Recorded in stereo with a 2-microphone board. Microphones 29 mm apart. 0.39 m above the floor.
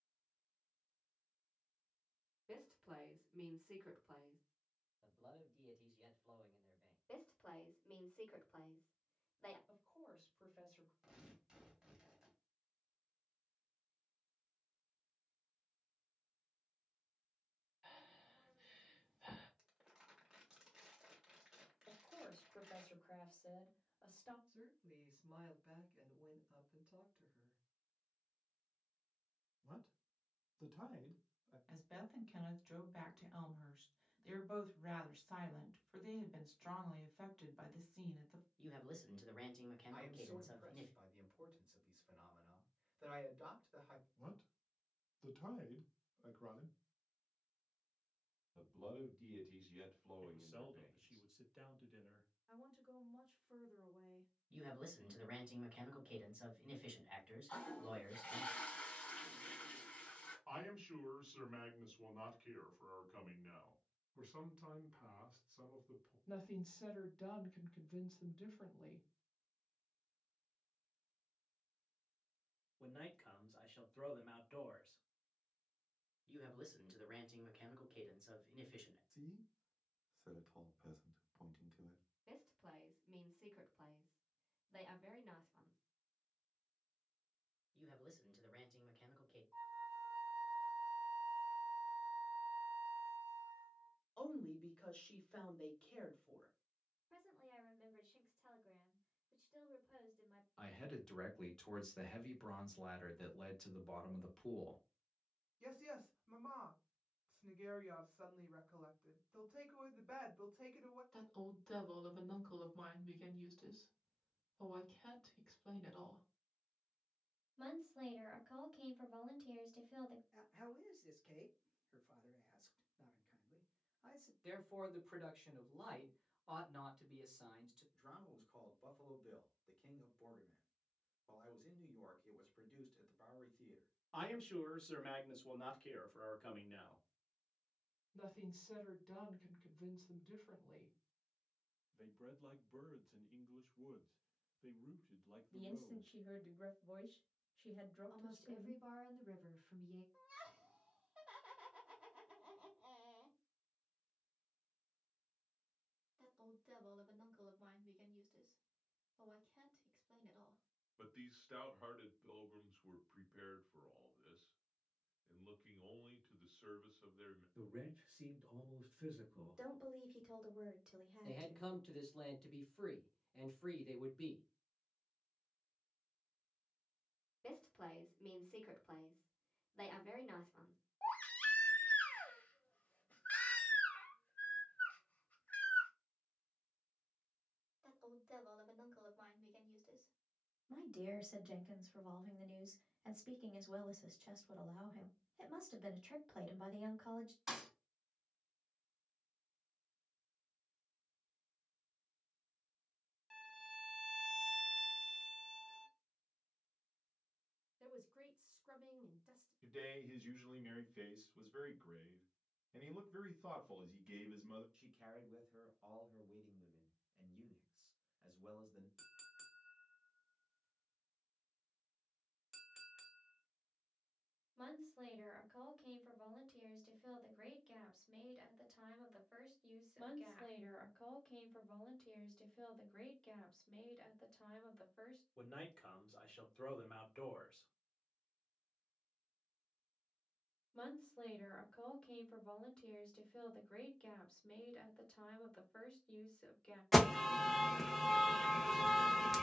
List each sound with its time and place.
2.5 s a woman speaking: 30° right (ahead or behind), 1.2 m
5.0 s a man speaking: 25° right (ahead or behind), 1.5 m
7.1 s a woman speaking: 45° left (ahead or behind), 1.1 m
9.7 s a woman speaking: 10° left (ahead or behind), 1.6 m
11.0 s tearing paper: 25° right (ahead or behind), 1.6 m
17.8 s breathing: 5° right (ahead or behind), 1.5 m
19.6 s crumpling: 20° right (ahead or behind), 1.1 m
21.9 s a woman speaking: 25° left (ahead or behind), 1.3 m
24.5 s a woman speaking: 35° right (ahead or behind), 1.8 m
29.6 s a man speaking: 15° right (ahead or behind), 1.2 m
31.7 s a woman speaking: 5° right (ahead or behind), 1.3 m
38.6 s a man speaking: 15° left (ahead or behind), 0.9 m
39.9 s a man speaking: 30° right (ahead or behind), 1.6 m
44.2 s a man speaking: 15° left (ahead or behind), 0.8 m
48.5 s a man speaking: 35° right (ahead or behind), 1.7 m
50.2 s a man speaking: 15° right (ahead or behind), 0.9 m
52.5 s a woman speaking: 20° right (ahead or behind), 1.1 m
54.5 s a man speaking: 35° right (ahead or behind), 1.7 m
57.5 s a toilet flushing: 50° left (ahead or behind), 1.0 m
60.5 s a man speaking: 20° right (ahead or behind), 1.4 m
64.2 s a man speaking: 35° right (ahead or behind), 1.8 m
66.3 s a woman speaking: 20° left (ahead or behind), 0.8 m
72.8 s a man speaking: 20° left (ahead or behind), 1.1 m
76.3 s a man speaking: 20° right (ahead or behind), 1.2 m
79.1 s a man speaking: 15° right (ahead or behind), 1.0 m
82.3 s a woman speaking: 20° right (ahead or behind), 1.2 m
87.7 s a man speaking: 5° left (ahead or behind), 1.1 m
89.5 s a flute: 40° right (ahead or behind), 1.1 m
94.2 s a woman speaking: 35° left (ahead or behind), 1.1 m
97.1 s a woman speaking: 15° right (ahead or behind), 1.0 m
100.6 s a man speaking: 20° left (ahead or behind), 0.9 m
105.6 s a woman speaking: 40° right (ahead or behind), 1.8 m
111.1 s a woman speaking: 25° left (ahead or behind), 1.7 m
117.6 s a woman speaking: 20° right (ahead or behind), 1.4 m
120.3 s a man speaking: 5° left (ahead or behind), 1.5 m
124.4 s a man speaking: 15° right (ahead or behind), 1.3 m
127.9 s a man speaking: 20° left (ahead or behind), 1.0 m
134.1 s a man speaking: 25° left (ahead or behind), 0.9 m
138.1 s a woman speaking: 10° left (ahead or behind), 1.5 m
141.9 s a man speaking: 10° right (ahead or behind), 0.8 m
145.5 s a woman speaking: 5° left (ahead or behind), 0.8 m
148.1 s a woman speaking: 20° right (ahead or behind), 0.9 m
150.1 s laughter: 30° right (ahead or behind), 1.3 m
156.2 s a woman speaking: 30° right (ahead or behind), 0.9 m
161.0 s a man speaking: 25° right (ahead or behind), 0.9 m
167.6 s a man speaking: 30° right (ahead or behind), 1.0 m
169.6 s a woman speaking: 25° right (ahead or behind), 1.3 m
171.2 s a man speaking: 15° left (ahead or behind), 1.0 m
177.4 s a woman speaking: 35° left (ahead or behind), 1.0 m
181.0 s a baby crying: 70° left (ahead or behind), 0.5 m
187.8 s a woman speaking: 30° right (ahead or behind), 1.3 m
190.7 s a woman speaking: 35° right (ahead or behind), 1.6 m
197.5 s a thud: 5° right (ahead or behind), 1.0 m
203.3 s a violin: 10° left (ahead or behind), 0.6 m
207.8 s a woman speaking: 35° right (ahead or behind), 0.9 m
209.6 s a man speaking: 25° right (ahead or behind), 1.8 m
214.7 s a man speaking: 25° right (ahead or behind), 1.8 m
219.0 s a clink: 10° right (ahead or behind), 0.8 m
224.6 s a woman speaking: 15° right (ahead or behind), 1.2 m
230.0 s a woman speaking: 20° left (ahead or behind), 1.1 m
235.4 s a man speaking: 25° left (ahead or behind), 1.2 m
240.7 s a woman speaking: 35° left (ahead or behind), 1.1 m
246.9 s an alarm: centre (ahead or behind), 0.5 m